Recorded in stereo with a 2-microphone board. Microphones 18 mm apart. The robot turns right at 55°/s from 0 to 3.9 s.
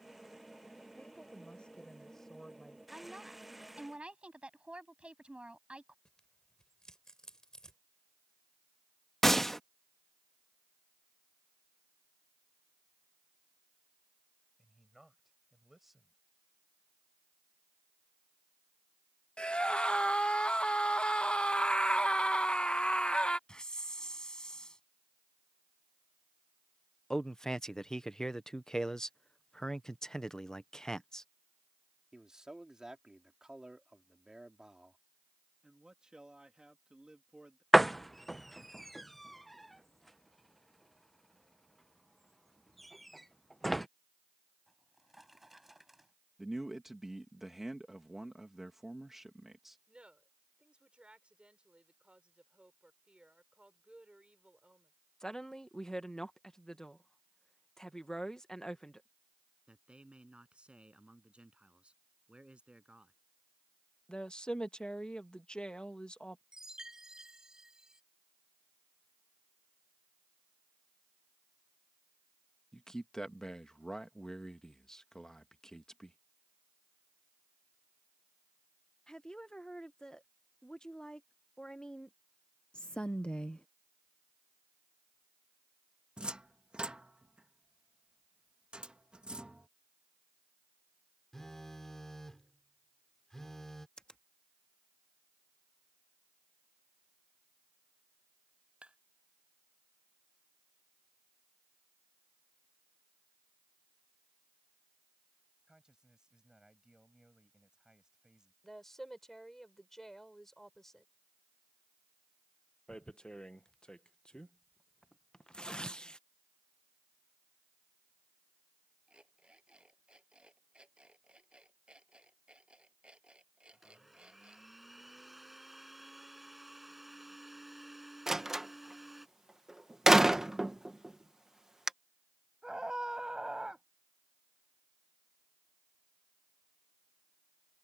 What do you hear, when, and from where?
0.9 s a woman speaking: 85° left; by 2.8 s 170° right
2.9 s a woman speaking: 160° right; by 6.0 s 105° right
6.0 s tearing paper: 40° left (ahead or behind)
9.2 s a gunshot: 20° left (ahead or behind)
14.6 s a man speaking: 10° right (ahead or behind)
19.4 s a scream: 70° left (ahead or behind)
23.5 s a hiss: 45° left (ahead or behind)
27.1 s a man speaking: 35° left (ahead or behind)
32.1 s a man speaking: 35° right (ahead or behind)
35.6 s a man speaking: 45° right (ahead or behind)
37.7 s a door slam: 5° left (ahead or behind)
44.7 s a drawer: 10° right (ahead or behind)
46.4 s a man speaking: 15° right (ahead or behind)
49.9 s a woman speaking: 75° right (ahead or behind)
55.2 s a woman speaking: 30° left (ahead or behind)
59.7 s a man speaking: 80° right
64.1 s a woman speaking: 55° left (ahead or behind)
66.5 s a chime: 35° right (ahead or behind)
72.7 s a man speaking: 30° left (ahead or behind)
79.1 s a woman speaking: 40° left (ahead or behind)
82.7 s a woman speaking: 70° left (ahead or behind)
86.2 s a cupboard door: 65° right (ahead or behind)
91.3 s a phone buzzing: 20° left (ahead or behind)
94.0 s a finger snap: 55° left (ahead or behind)
98.8 s tapping: 80° right
105.7 s a man speaking: 35° right (ahead or behind)
108.6 s a woman speaking: 15° left (ahead or behind)
112.9 s tearing paper: 50° left (ahead or behind)
119.1 s an alarm clock: 65° right (ahead or behind)
123.7 s a blender: 10° right (ahead or behind)
128.3 s a door slam: 25° right (ahead or behind)
132.6 s a scream: 40° right (ahead or behind)